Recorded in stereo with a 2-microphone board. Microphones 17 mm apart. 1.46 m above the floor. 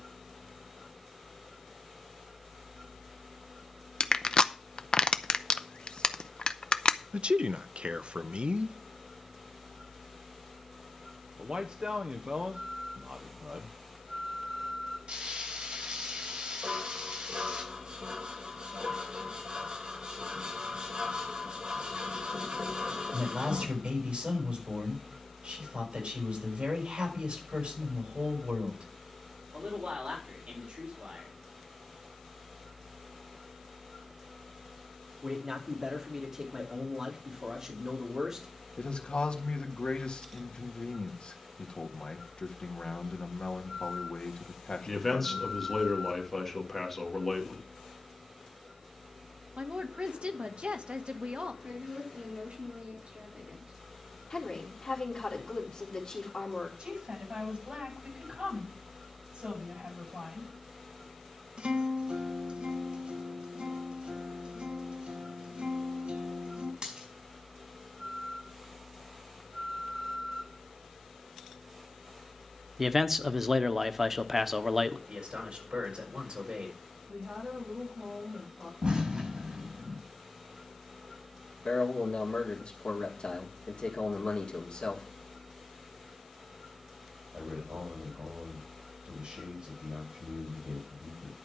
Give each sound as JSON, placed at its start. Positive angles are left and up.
{"t": 4.0, "sound": "crushing", "side_deg": 50, "distance_m": 0.6}
{"t": 7.1, "sound": "a man speaking", "side_deg": -70, "distance_m": 0.5}
{"t": 11.4, "sound": "a man speaking", "side_deg": -55, "distance_m": 0.8}
{"t": 15.1, "sound": "frying", "side_deg": -70, "distance_m": 5.0}
{"t": 16.6, "sound": "dishes clattering", "side_deg": -65, "distance_m": 4.0}
{"t": 23.1, "sound": "a man speaking", "side_deg": -80, "distance_m": 5.5}
{"t": 29.5, "sound": "a man speaking", "side_deg": -80, "distance_m": 4.0}
{"t": 35.2, "sound": "a man speaking", "side_deg": -30, "distance_m": 3.0}
{"t": 38.8, "sound": "a man speaking", "side_deg": 75, "distance_m": 1.7}
{"t": 44.9, "sound": "a man speaking", "side_deg": 10, "distance_m": 2.5}
{"t": 49.6, "sound": "a woman speaking", "side_deg": -80, "distance_m": 1.3}
{"t": 51.6, "sound": "a woman speaking", "side_deg": -85, "distance_m": 4.5}
{"t": 54.3, "sound": "a woman speaking", "side_deg": 35, "distance_m": 3.5}
{"t": 56.8, "sound": "a woman speaking", "side_deg": -65, "distance_m": 8.0}
{"t": 61.6, "sound": "a guitar", "side_deg": -70, "distance_m": 1.1}
{"t": 66.8, "sound": "a dropped coin", "side_deg": -50, "distance_m": 5.5}
{"t": 72.8, "sound": "a man speaking", "side_deg": -10, "distance_m": 0.9}
{"t": 75.1, "sound": "a man speaking", "side_deg": -65, "distance_m": 4.5}
{"t": 77.1, "sound": "a woman speaking", "side_deg": -60, "distance_m": 7.0}
{"t": 78.8, "sound": "an explosion", "side_deg": -55, "distance_m": 6.0}
{"t": 81.7, "sound": "a man speaking", "side_deg": 65, "distance_m": 1.9}
{"t": 87.3, "sound": "a man speaking", "side_deg": -80, "distance_m": 6.0}